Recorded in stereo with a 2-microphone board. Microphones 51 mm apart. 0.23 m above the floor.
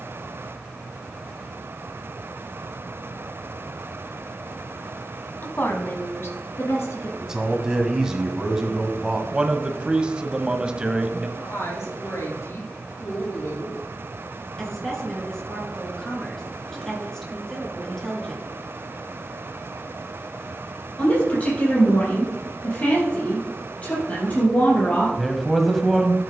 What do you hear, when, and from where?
5.4 s a woman speaking: 40° left (ahead or behind), 1.5 m; by 7.1 s 65° left (ahead or behind), 3 m
7.2 s a man speaking: 15° right (ahead or behind), 1.6 m
9.3 s a man speaking: 20° right (ahead or behind), 1.0 m
11.4 s a woman speaking: 70° left (ahead or behind), 5 m
14.6 s a woman speaking: 10° left (ahead or behind), 4 m
21.0 s a woman speaking: 30° left (ahead or behind), 5 m
25.2 s a man speaking: centre (ahead or behind), 1.1 m